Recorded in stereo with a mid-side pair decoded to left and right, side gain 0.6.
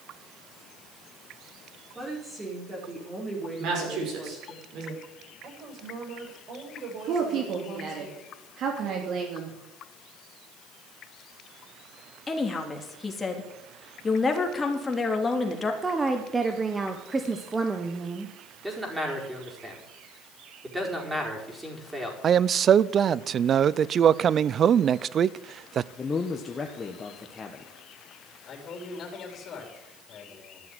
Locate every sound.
1.9 s a woman speaking: 15° right, 4 m
3.6 s a woman speaking: 60° right, 5.5 m
5.4 s a woman speaking: 45° right, 8.5 m
7.1 s a woman speaking: 50° right, 3 m
12.3 s a woman speaking: 25° left, 3 m
15.8 s a woman speaking: 15° right, 1.3 m
18.6 s a man speaking: 5° right, 5 m
22.2 s a man speaking: 40° right, 0.5 m
26.0 s a man speaking: 30° left, 1.4 m
28.5 s a man speaking: 45° left, 4 m